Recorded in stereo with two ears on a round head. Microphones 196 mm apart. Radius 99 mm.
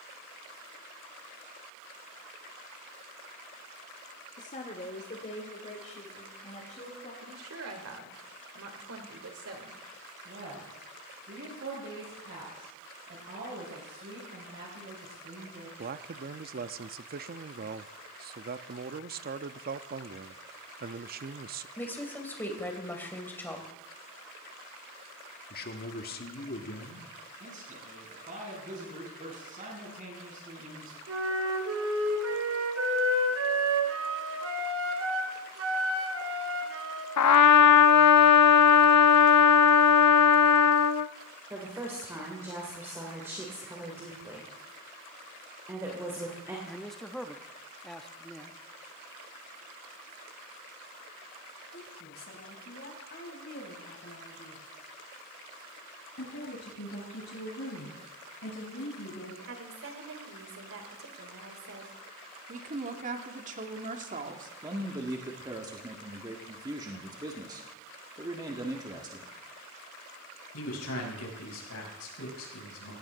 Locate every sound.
4.4 s a woman speaking: 35° left (ahead or behind), 1.5 m; by 7.1 s 30° left (ahead or behind), 4.5 m
7.2 s a woman speaking: 70° right (ahead or behind), 3 m
10.2 s a woman speaking: 55° right (ahead or behind), 4 m
15.8 s a man speaking: 45° right (ahead or behind), 0.6 m
21.8 s a woman speaking: 10° left (ahead or behind), 3 m
25.5 s a man speaking: 45° left (ahead or behind), 1.7 m
27.4 s a man speaking: 35° right (ahead or behind), 6 m
31.1 s a flute: 75° right (ahead or behind), 3 m
37.2 s a trumpet: 80° left, 0.5 m
41.5 s a woman speaking: 10° right (ahead or behind), 2.5 m
46.7 s a man speaking: centre (ahead or behind), 0.9 m
51.7 s a woman speaking: 45° left (ahead or behind), 3.5 m
56.2 s a woman speaking: 65° left (ahead or behind), 4 m
59.5 s a woman speaking: 70° right (ahead or behind), 3 m
62.5 s a woman speaking: 35° right (ahead or behind), 1.8 m
64.6 s a man speaking: 20° right (ahead or behind), 1.7 m
70.5 s a man speaking: 75° left (ahead or behind), 5.5 m